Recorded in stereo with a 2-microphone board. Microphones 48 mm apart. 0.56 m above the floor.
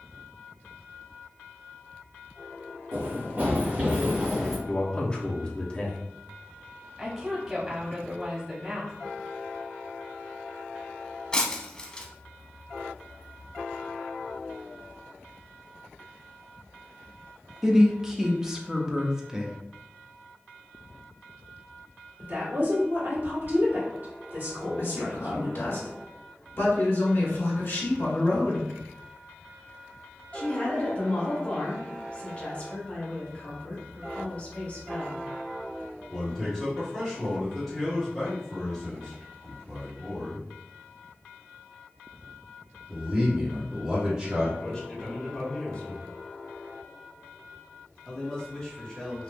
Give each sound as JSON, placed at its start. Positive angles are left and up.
{"t": 2.9, "sound": "running footsteps", "side_deg": -50, "distance_m": 1.9}
{"t": 4.7, "sound": "a man speaking", "side_deg": 20, "distance_m": 0.7}
{"t": 7.0, "sound": "a woman speaking", "side_deg": -15, "distance_m": 0.9}
{"t": 11.3, "sound": "breaking glass", "side_deg": 20, "distance_m": 0.5}
{"t": 17.6, "sound": "a woman speaking", "side_deg": -15, "distance_m": 0.6}
{"t": 22.2, "sound": "a woman speaking", "side_deg": -45, "distance_m": 2.0}
{"t": 24.8, "sound": "a man speaking", "side_deg": 60, "distance_m": 1.6}
{"t": 30.3, "sound": "a woman speaking", "side_deg": 30, "distance_m": 1.3}
{"t": 36.1, "sound": "a man speaking", "side_deg": 5, "distance_m": 1.5}
{"t": 42.9, "sound": "a man speaking", "side_deg": -15, "distance_m": 1.6}
{"t": 44.6, "sound": "a man speaking", "side_deg": 20, "distance_m": 1.9}
{"t": 48.1, "sound": "a man speaking", "side_deg": 15, "distance_m": 1.2}